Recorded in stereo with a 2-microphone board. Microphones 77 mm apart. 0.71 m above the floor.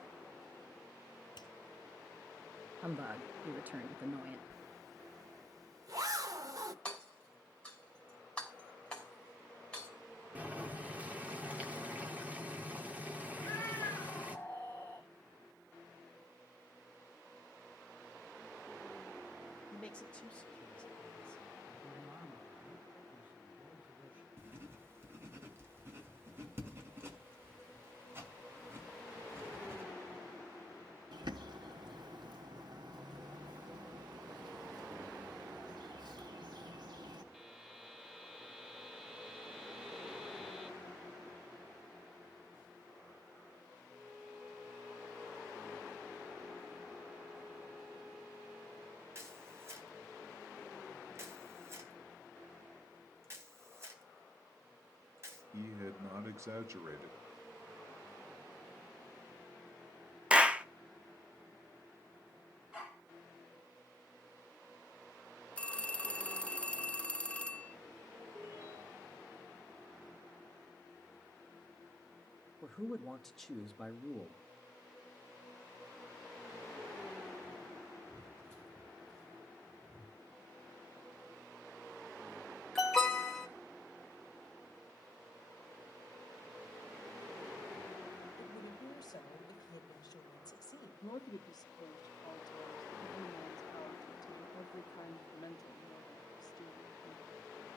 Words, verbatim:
Humbug, he returned with annoyance. He makes it too sweet. He had not exaggerated. But who would want to choose by rule? Nor could it be supposed to alter any man's power to obtain every kind of mental, moral, esteem,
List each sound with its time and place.
1.4 s a finger snap: 85° left, 3 m
2.8 s a woman speaking: 25° right (ahead or behind), 0.7 m
4.5 s a zipper: 50° right (ahead or behind), 1.0 m
6.8 s hammering: 10° left (ahead or behind), 5.5 m
10.3 s boiling: 20° right (ahead or behind), 2 m
13.4 s a cat meowing: 15° left (ahead or behind), 3.5 m
19.7 s a man speaking: 10° left (ahead or behind), 0.9 m
21.7 s a man speaking: 20° right (ahead or behind), 7 m
24.4 s writing: 35° right (ahead or behind), 2.5 m
31.1 s a bird: 70° right (ahead or behind), 1.2 m
37.3 s a buzzer: 5° right (ahead or behind), 1.6 m
43.9 s a violin: 15° right (ahead or behind), 8 m
49.1 s a camera shutter: 35° right (ahead or behind), 3.5 m
55.5 s a man speaking: 40° right (ahead or behind), 1.3 m
60.3 s a clap: 15° right (ahead or behind), 0.9 m
62.7 s a dog barking: 15° right (ahead or behind), 6.5 m
65.6 s a phone ringing: 15° left (ahead or behind), 0.7 m
68.3 s a ringtone: 40° right (ahead or behind), 5 m
72.6 s a man speaking: 5° left (ahead or behind), 1.0 m
78.1 s footsteps: 10° left (ahead or behind), 1.8 m; by 80.2 s 5° left (ahead or behind), 5 m
82.8 s an alarm: 5° left (ahead or behind), 3 m
88.4 s a woman speaking: 60° left (ahead or behind), 2.5 m
91.0 s a woman speaking: 60° left (ahead or behind), 1.1 m